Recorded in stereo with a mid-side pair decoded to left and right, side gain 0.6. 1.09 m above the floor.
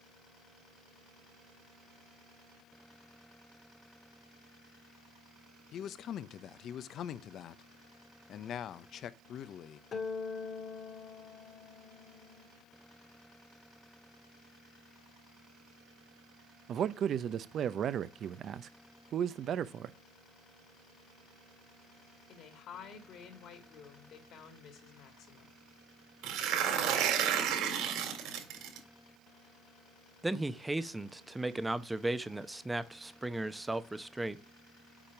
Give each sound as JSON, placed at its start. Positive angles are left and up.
{"t": 5.7, "sound": "a man speaking", "azimuth_deg": 50, "distance_m": 0.6}
{"t": 9.9, "sound": "a guitar", "azimuth_deg": 45, "distance_m": 2.0}
{"t": 16.7, "sound": "a man speaking", "azimuth_deg": -45, "distance_m": 0.6}
{"t": 22.3, "sound": "a woman speaking", "azimuth_deg": 60, "distance_m": 2.5}
{"t": 26.2, "sound": "tearing paper", "azimuth_deg": -70, "distance_m": 3.5}
{"t": 30.2, "sound": "a man speaking", "azimuth_deg": -10, "distance_m": 0.8}